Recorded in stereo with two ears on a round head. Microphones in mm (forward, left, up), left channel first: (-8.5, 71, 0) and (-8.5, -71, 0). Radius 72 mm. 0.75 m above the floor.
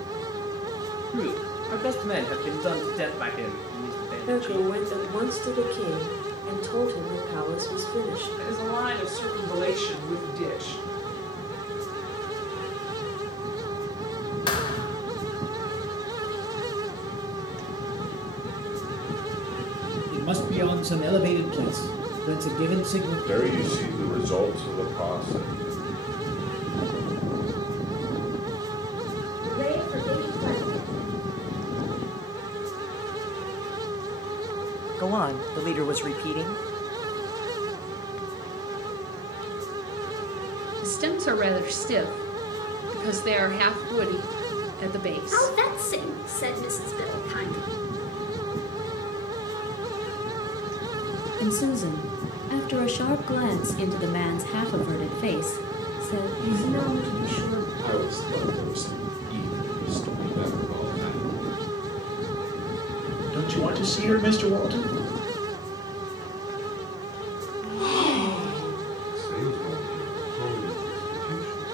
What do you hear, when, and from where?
1.1 s a man speaking: 5° right (ahead or behind), 1.6 m
4.3 s a woman speaking: 15° right (ahead or behind), 2.5 m
8.4 s a woman speaking: 5° left (ahead or behind), 5.5 m
14.5 s a thud: 30° left (ahead or behind), 1.2 m
20.1 s a man speaking: 45° right (ahead or behind), 1.3 m
23.3 s a man speaking: 5° right (ahead or behind), 2.5 m
29.4 s a woman speaking: 5° right (ahead or behind), 2.5 m
35.0 s a man speaking: 15° left (ahead or behind), 0.8 m
40.8 s a woman speaking: 60° right (ahead or behind), 1.3 m
45.3 s a woman speaking: 75° left (ahead or behind), 2 m
51.4 s a woman speaking: 50° left (ahead or behind), 1.6 m
56.4 s a woman speaking: 10° right (ahead or behind), 7.5 m
57.8 s a man speaking: 40° right (ahead or behind), 3.5 m
63.3 s a man speaking: centre (ahead or behind), 4 m
67.6 s a gasp: 30° left (ahead or behind), 2.5 m
69.1 s a man speaking: 5° left (ahead or behind), 7.5 m